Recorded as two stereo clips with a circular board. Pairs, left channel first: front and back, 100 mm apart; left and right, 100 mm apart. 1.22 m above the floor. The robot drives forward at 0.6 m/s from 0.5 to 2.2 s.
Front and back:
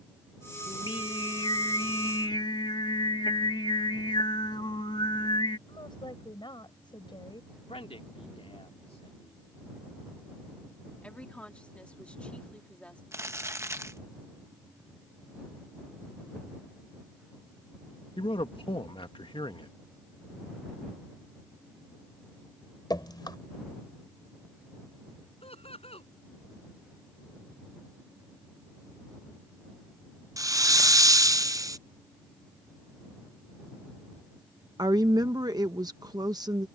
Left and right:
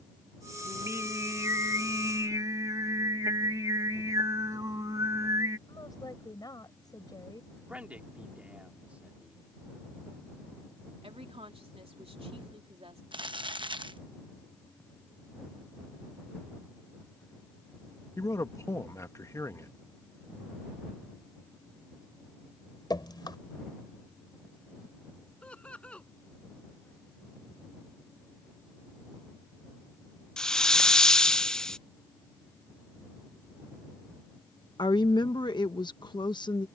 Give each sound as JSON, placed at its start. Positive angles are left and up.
{"t": 0.7, "sound": "singing", "azimuth_deg": -30}
{"t": 5.7, "sound": "a woman speaking", "azimuth_deg": 40}
{"t": 7.7, "sound": "a man speaking", "azimuth_deg": -15}
{"t": 11.0, "sound": "a woman speaking", "azimuth_deg": -80}
{"t": 13.1, "sound": "crumpling", "azimuth_deg": -120}
{"t": 18.2, "sound": "a man speaking", "azimuth_deg": 30}
{"t": 22.9, "sound": "dripping", "azimuth_deg": 45}
{"t": 25.4, "sound": "laughter", "azimuth_deg": 10}
{"t": 30.4, "sound": "a hiss", "azimuth_deg": 170}
{"t": 34.8, "sound": "a woman speaking", "azimuth_deg": 130}